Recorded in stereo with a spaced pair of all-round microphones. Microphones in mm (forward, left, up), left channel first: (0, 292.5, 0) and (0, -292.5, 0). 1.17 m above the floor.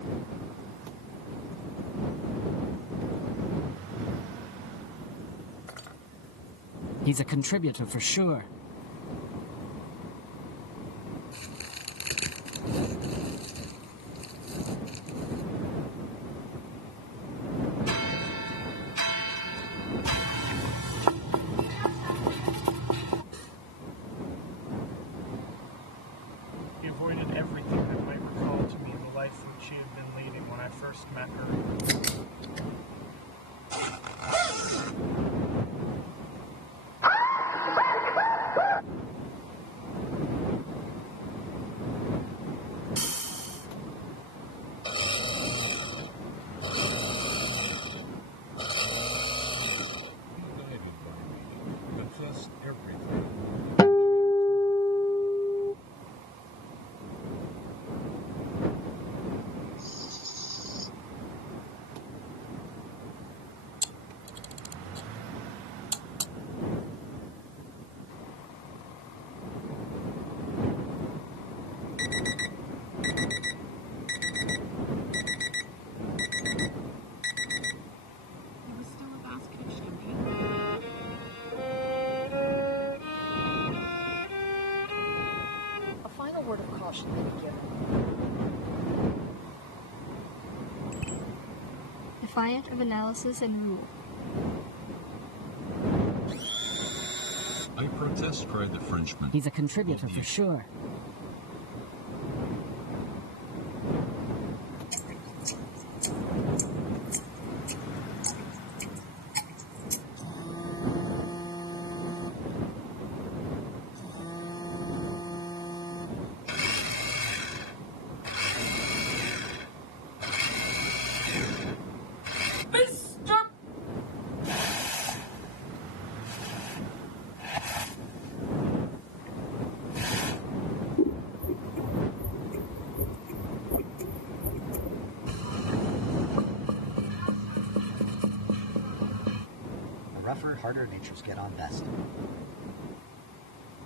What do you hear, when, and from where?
5.7 s cutlery clinking: 70° left (ahead or behind)
7.1 s a man speaking: 35° left (ahead or behind)
11.3 s a crack: 25° left (ahead or behind)
17.8 s a bell: 30° right (ahead or behind)
20.1 s knocking: 35° right (ahead or behind)
23.3 s cutlery clinking: 85° right
26.8 s a man speaking: 45° right (ahead or behind)
31.8 s a crack: 55° right (ahead or behind)
33.7 s a zipper: 60° right (ahead or behind)
37.0 s laughter: 5° left (ahead or behind)
43.0 s frying: 35° right (ahead or behind)
44.9 s a blender: 10° left (ahead or behind)
50.4 s a man speaking: 75° right (ahead or behind)
53.8 s a guitar: 5° left (ahead or behind)
59.8 s a rattle: 85° right
63.8 s a camera shutter: 60° right (ahead or behind)
72.0 s an alarm: 20° right (ahead or behind)
78.7 s a woman speaking: 30° right (ahead or behind)
80.3 s a violin: 80° left
86.0 s a woman speaking: 70° left (ahead or behind)
90.9 s a bicycle bell: 65° right (ahead or behind)
92.2 s a woman speaking: 35° left (ahead or behind)
96.3 s a blender: 20° right (ahead or behind)
97.8 s a man speaking: 65° right (ahead or behind)
99.3 s a man speaking: 40° right (ahead or behind)
104.9 s dripping: 15° right (ahead or behind)
110.2 s a phone buzzing: 5° left (ahead or behind)
116.5 s a blender: 45° left (ahead or behind)
122.7 s a shout: 55° right (ahead or behind)
124.4 s a whoosh: 50° left (ahead or behind)
131.0 s scissors: 35° left (ahead or behind)
135.3 s knocking: 85° right
140.1 s a man speaking: 45° right (ahead or behind)